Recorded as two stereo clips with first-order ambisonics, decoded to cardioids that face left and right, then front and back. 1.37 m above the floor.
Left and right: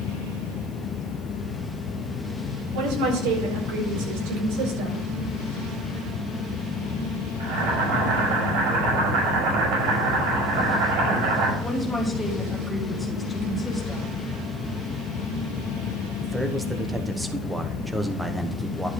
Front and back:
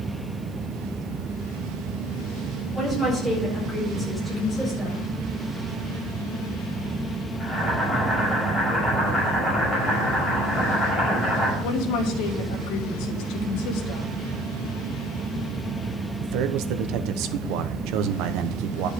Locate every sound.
2.7 s a woman speaking: 90° right, 4 m
7.4 s boiling: 85° right, 5.5 m
11.6 s a woman speaking: straight ahead, 2.5 m
16.2 s a man speaking: 175° right, 0.9 m